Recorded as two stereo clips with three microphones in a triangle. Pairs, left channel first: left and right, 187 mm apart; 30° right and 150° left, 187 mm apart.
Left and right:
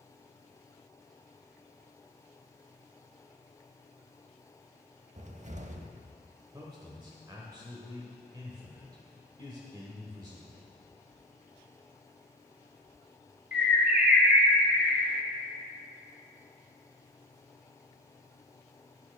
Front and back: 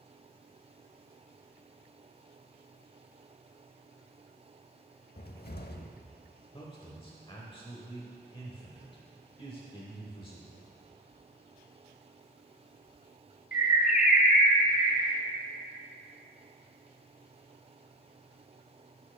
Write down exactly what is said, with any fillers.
Substance absolutely infinite is invisible.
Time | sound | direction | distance
5.2 | a cupboard door | 45° right | 0.5 m
6.5 | a man speaking | 50° right | 1.0 m
13.5 | a bird | 70° right | 0.6 m